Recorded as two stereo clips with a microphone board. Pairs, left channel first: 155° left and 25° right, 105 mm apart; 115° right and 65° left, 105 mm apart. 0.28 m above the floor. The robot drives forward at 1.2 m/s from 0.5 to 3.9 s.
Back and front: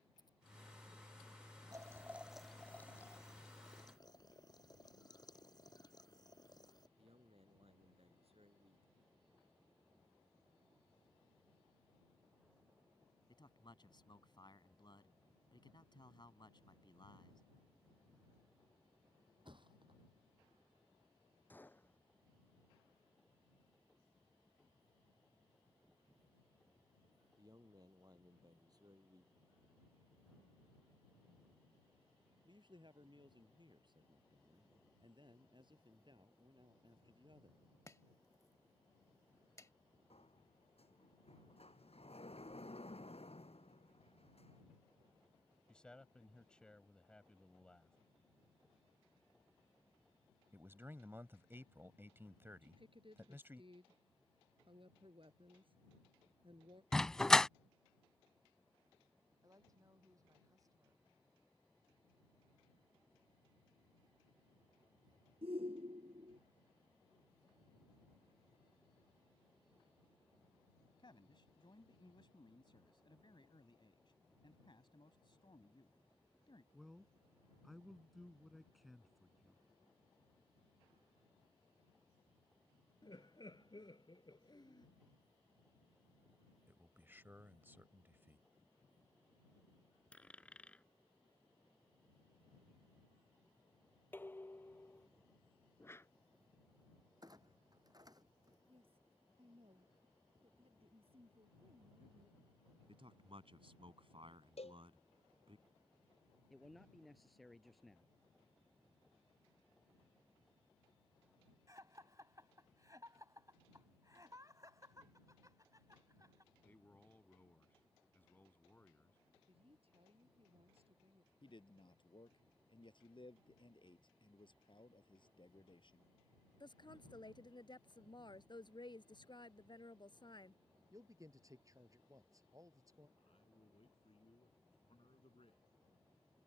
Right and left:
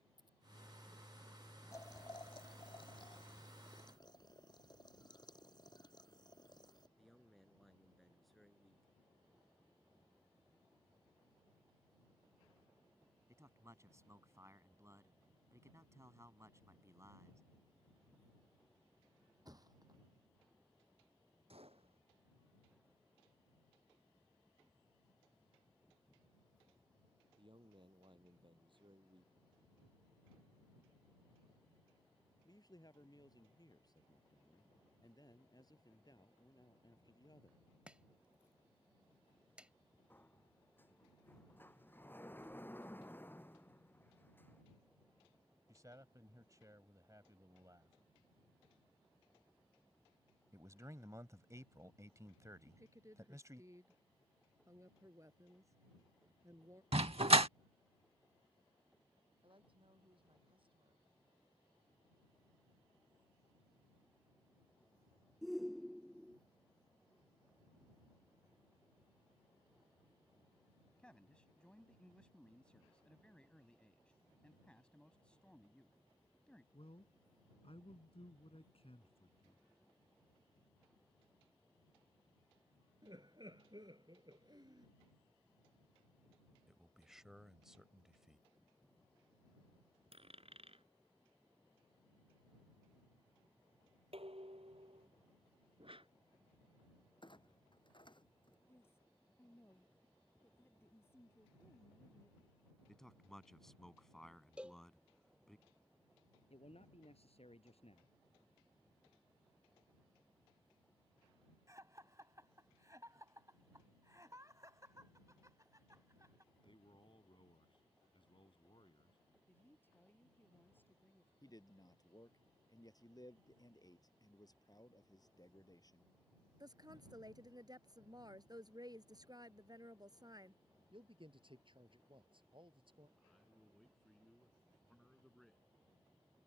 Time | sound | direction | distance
0.2 | scissors | 110° left | ?
1.7 | boiling | 65° right | ?
7.0 | a man speaking | 25° right | ?
13.3 | a man speaking | 125° left | ?
19.4 | a thud | 15° left | ?
21.5 | a gunshot | 85° left | ?
27.4 | a man speaking | 30° left | ?
32.5 | a man speaking | 65° right | ?
37.9 | chopping | 135° left | ?
40.1 | a sliding door | 175° left | ?
45.7 | a man speaking | 85° left | ?
50.5 | a man speaking | 30° left | ?
52.6 | a woman speaking | 10° left | ?
56.9 | a dog barking | 75° left | ?
59.4 | a woman speaking | 35° left | ?
65.4 | a shout | 25° right | ?
71.0 | a man speaking | 170° left | ?
76.7 | a man speaking | 110° right | ?
83.0 | laughter | 110° left | ?
86.7 | a man speaking | 10° right | ?
90.1 | a dropped coin | 80° left | ?
94.1 | dishes clattering | 85° left | ?
95.8 | a whoosh | 90° left | ?
97.2 | a clunk | 75° right | ?
98.7 | a woman speaking | 45° right | ?
102.9 | a man speaking | 30° right | ?
104.6 | a cowbell | 145° left | ?
106.5 | a man speaking | 115° right | ?
111.7 | laughter | 20° left | ?
116.5 | a man speaking | 135° right | ?
119.5 | a woman speaking | 45° right | ?
121.4 | a man speaking | 165° right | ?
126.6 | a woman speaking | 115° left | ?
130.9 | a man speaking | 35° left | ?
133.2 | a man speaking | 160° left | ?